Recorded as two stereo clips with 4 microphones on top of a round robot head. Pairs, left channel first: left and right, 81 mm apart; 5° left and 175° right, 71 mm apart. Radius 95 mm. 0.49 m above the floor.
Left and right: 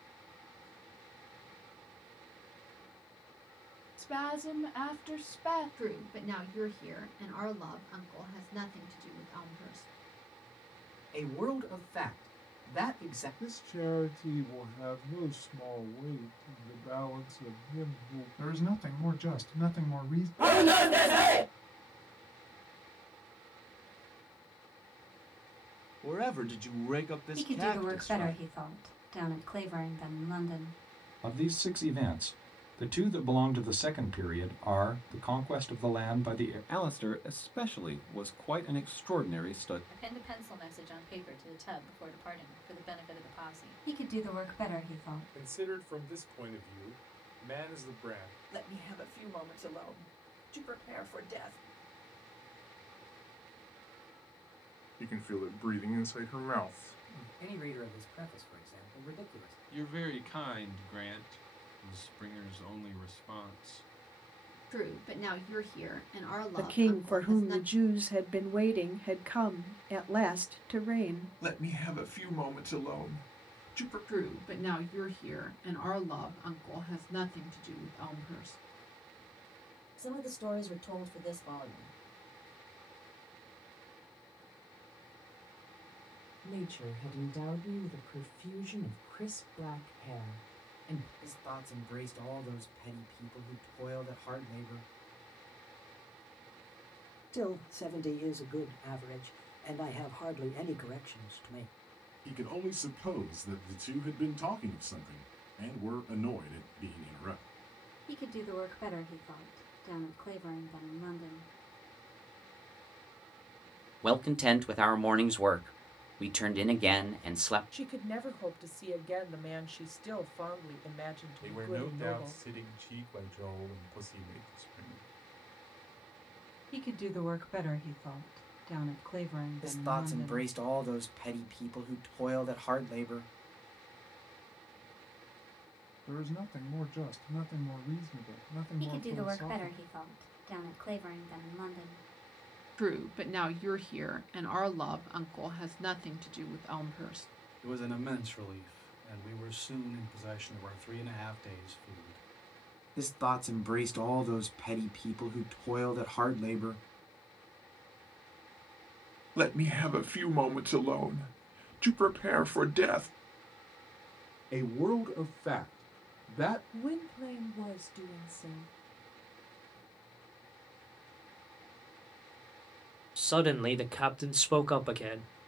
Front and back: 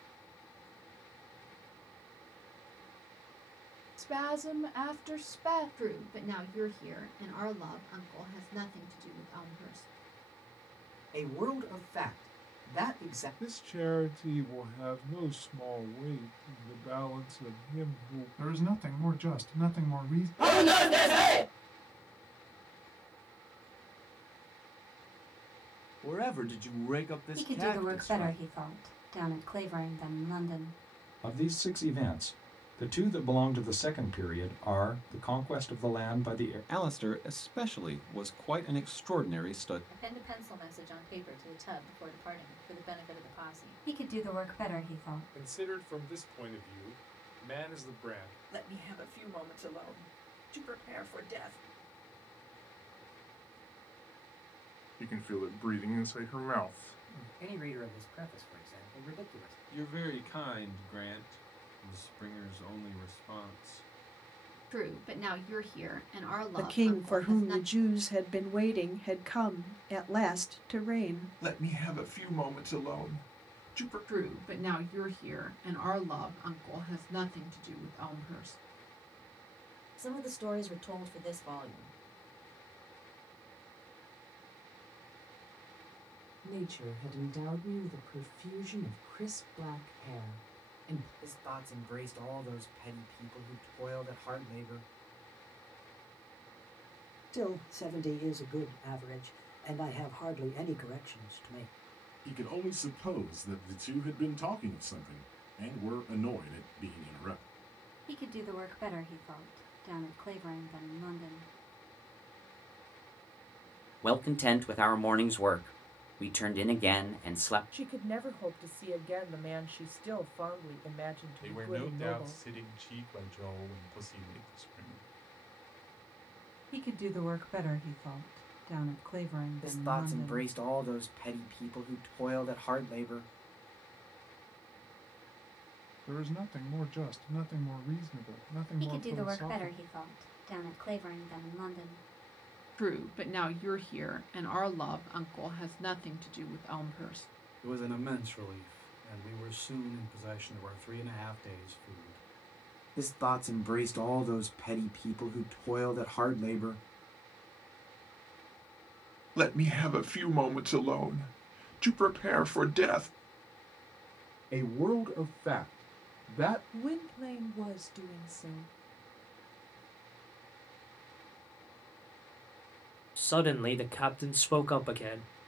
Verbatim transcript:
Spasm after spasm. True, but now you're here, and our love, Uncle, has nothing to do with Elmhurst. A world of fact. That exact. This charity will have no small weight in the balance of him who. There is nothing more just, nothing more reasonable. Wherever did you rake up this cactus? He could do the work better, he thought, down at Clavering than in London. Of these six events, the two that belong to the second period are the conquest of the land by the... Alistair especially was quite an extraordinary stud. I penned a pencil message on paper to the tub before departing for the benefit of the posse. He could do the work better, he thought. Considered from this point of view, man is the brand. Let me have a few moments alone to prepare for death. You can feel it breathing inside her mouth. Any reader of this preface, for example, ridiculous. You're very kind, Grant. Was Springer's only response. True, but now you're here, and our love. The king for whom the Jews had been waiting had come, at last, to reign. Let me have a few moments alone. True, but now you're here, and our love, Uncle, has nothing to do with Elmhurst. Some of the stories were told for this volume. Nature had endowed me with a profusion of crisp black hair, and his thoughts embraced all those petty people who toiled at hard labor. Still, seventy is a good average, and I have hardly any corrections to make. He could only suppose that the two had been talking of something, and were annoyed at being interrupted. He could do the work better, he thought, down at Clavering than in London. Well content with our morning's work, we turned in again and slept. She could never hope to see again the man she still fondly imagined to be good and noble. They were no doubt sitting cheek by Joel and Pussy Maple Spring. He could do the work better, he thought, down at Clavering. His thoughts London. Embraced all those petty people who toiled at hard labor. There is nothing more just, nothing more reasonable, nothing he more He could do the work better, he thought, down at Clavering than in London. True, but now you're here, and our love, Uncle, has nothing to do with Elmhurst. It was an immense relief, and we were soon in possession of our three and a half days' food. His thoughts embraced all those petty people who toiled at hard labor. Let me have a few moments alone to prepare for death. A world of fact. That Gwynplaine was doing so. Suddenly the captain spoke up again.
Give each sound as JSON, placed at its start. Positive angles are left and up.
{"t": 4.0, "sound": "a woman speaking", "azimuth_deg": 155, "distance_m": 1.3}
{"t": 5.8, "sound": "a woman speaking", "azimuth_deg": -165, "distance_m": 1.0}
{"t": 11.1, "sound": "a man speaking", "azimuth_deg": 170, "distance_m": 1.8}
{"t": 13.4, "sound": "a man speaking", "azimuth_deg": 100, "distance_m": 0.8}
{"t": 18.4, "sound": "a man speaking", "azimuth_deg": 125, "distance_m": 2.0}
{"t": 20.4, "sound": "a shout", "azimuth_deg": -105, "distance_m": 0.9}
{"t": 26.0, "sound": "a man speaking", "azimuth_deg": 25, "distance_m": 0.7}
{"t": 27.4, "sound": "a woman speaking", "azimuth_deg": -170, "distance_m": 1.4}
{"t": 31.2, "sound": "a man speaking", "azimuth_deg": -35, "distance_m": 1.0}
{"t": 36.7, "sound": "a man speaking", "azimuth_deg": 75, "distance_m": 0.7}
{"t": 39.9, "sound": "a woman speaking", "azimuth_deg": 180, "distance_m": 1.4}
{"t": 43.9, "sound": "a woman speaking", "azimuth_deg": 50, "distance_m": 1.6}
{"t": 45.4, "sound": "a man speaking", "azimuth_deg": -100, "distance_m": 0.9}
{"t": 48.5, "sound": "a man speaking", "azimuth_deg": 140, "distance_m": 1.8}
{"t": 55.0, "sound": "a man speaking", "azimuth_deg": 50, "distance_m": 0.8}
{"t": 57.4, "sound": "a man speaking", "azimuth_deg": 75, "distance_m": 1.4}
{"t": 59.7, "sound": "a man speaking", "azimuth_deg": 15, "distance_m": 1.1}
{"t": 64.7, "sound": "a woman speaking", "azimuth_deg": 120, "distance_m": 1.4}
{"t": 66.6, "sound": "a woman speaking", "azimuth_deg": -105, "distance_m": 0.7}
{"t": 71.4, "sound": "a man speaking", "azimuth_deg": 50, "distance_m": 1.6}
{"t": 74.1, "sound": "a woman speaking", "azimuth_deg": 140, "distance_m": 1.5}
{"t": 80.0, "sound": "a woman speaking", "azimuth_deg": 115, "distance_m": 1.6}
{"t": 86.4, "sound": "a woman speaking", "azimuth_deg": 150, "distance_m": 1.3}
{"t": 91.2, "sound": "a man speaking", "azimuth_deg": 135, "distance_m": 1.8}
{"t": 97.3, "sound": "a man speaking", "azimuth_deg": 40, "distance_m": 1.2}
{"t": 102.2, "sound": "a man speaking", "azimuth_deg": -140, "distance_m": 1.5}
{"t": 108.1, "sound": "a woman speaking", "azimuth_deg": 130, "distance_m": 1.5}
{"t": 114.0, "sound": "a man speaking", "azimuth_deg": -20, "distance_m": 0.7}
{"t": 117.7, "sound": "a woman speaking", "azimuth_deg": 175, "distance_m": 0.8}
{"t": 121.4, "sound": "a man speaking", "azimuth_deg": -75, "distance_m": 1.1}
{"t": 126.7, "sound": "a woman speaking", "azimuth_deg": 160, "distance_m": 1.0}
{"t": 129.6, "sound": "a man speaking", "azimuth_deg": -5, "distance_m": 1.0}
{"t": 136.1, "sound": "a man speaking", "azimuth_deg": 110, "distance_m": 0.7}
{"t": 138.8, "sound": "a woman speaking", "azimuth_deg": -115, "distance_m": 1.3}
{"t": 142.8, "sound": "a woman speaking", "azimuth_deg": -30, "distance_m": 0.7}
{"t": 147.6, "sound": "a man speaking", "azimuth_deg": -170, "distance_m": 1.2}
{"t": 153.0, "sound": "a man speaking", "azimuth_deg": 15, "distance_m": 1.4}
{"t": 159.4, "sound": "a man speaking", "azimuth_deg": -120, "distance_m": 0.7}
{"t": 164.5, "sound": "a man speaking", "azimuth_deg": 170, "distance_m": 0.8}
{"t": 166.7, "sound": "a woman speaking", "azimuth_deg": 110, "distance_m": 0.7}
{"t": 173.2, "sound": "a man speaking", "azimuth_deg": -20, "distance_m": 0.7}